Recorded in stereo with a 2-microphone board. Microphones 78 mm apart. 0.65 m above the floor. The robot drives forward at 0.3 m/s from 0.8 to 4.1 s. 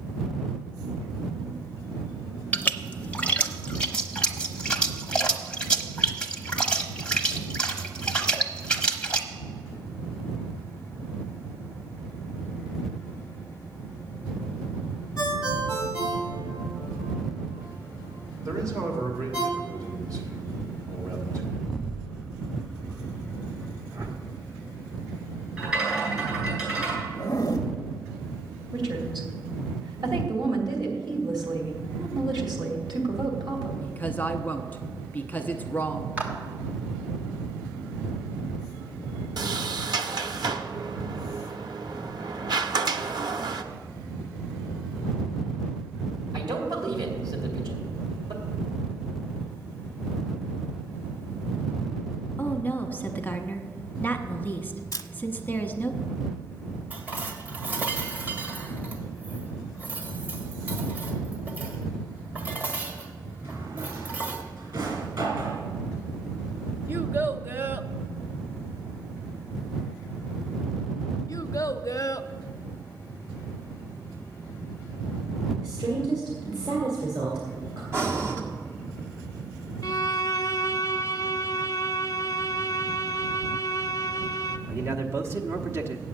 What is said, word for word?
There is, however, a great difficulty in this view, or relative. Richard, I think the woman did it heedlessly, maliciously, to provoke Papa. Because I won't. Because it's wrong. I don't believe it, said the pigeon. No, said the gardener, not in the least, since there is no... You go, girl. You go, girl. Strangest and saddest result. Neither boasted nor predicted.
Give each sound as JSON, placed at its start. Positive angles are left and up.
{"t": 2.5, "sound": "a splash", "side_deg": 20, "distance_m": 0.6}
{"t": 15.2, "sound": "a ringtone", "side_deg": -20, "distance_m": 4.0}
{"t": 18.4, "sound": "a man speaking", "side_deg": -50, "distance_m": 2.5}
{"t": 21.5, "sound": "an explosion", "side_deg": 0, "distance_m": 0.6}
{"t": 23.9, "sound": "a whoosh", "side_deg": -55, "distance_m": 1.3}
{"t": 25.6, "sound": "a rattle", "side_deg": -15, "distance_m": 4.5}
{"t": 27.1, "sound": "a zipper", "side_deg": 50, "distance_m": 1.1}
{"t": 28.7, "sound": "a woman speaking", "side_deg": -75, "distance_m": 2.5}
{"t": 33.8, "sound": "a woman speaking", "side_deg": 25, "distance_m": 0.9}
{"t": 36.2, "sound": "a clap", "side_deg": -20, "distance_m": 1.7}
{"t": 39.4, "sound": "a sliding door", "side_deg": -60, "distance_m": 0.7}
{"t": 46.3, "sound": "a man speaking", "side_deg": -65, "distance_m": 2.5}
{"t": 52.4, "sound": "a woman speaking", "side_deg": 25, "distance_m": 0.9}
{"t": 54.9, "sound": "a camera shutter", "side_deg": 50, "distance_m": 0.7}
{"t": 56.9, "sound": "dishes clattering", "side_deg": -25, "distance_m": 1.8}
{"t": 63.4, "sound": "a drawer", "side_deg": -60, "distance_m": 3.0}
{"t": 66.9, "sound": "a child speaking", "side_deg": -30, "distance_m": 0.6}
{"t": 71.3, "sound": "a child speaking", "side_deg": 45, "distance_m": 0.5}
{"t": 75.6, "sound": "a woman speaking", "side_deg": -75, "distance_m": 2.0}
{"t": 77.9, "sound": "breathing", "side_deg": -40, "distance_m": 1.7}
{"t": 79.8, "sound": "a violin", "side_deg": 50, "distance_m": 0.8}
{"t": 84.7, "sound": "a man speaking", "side_deg": -35, "distance_m": 1.1}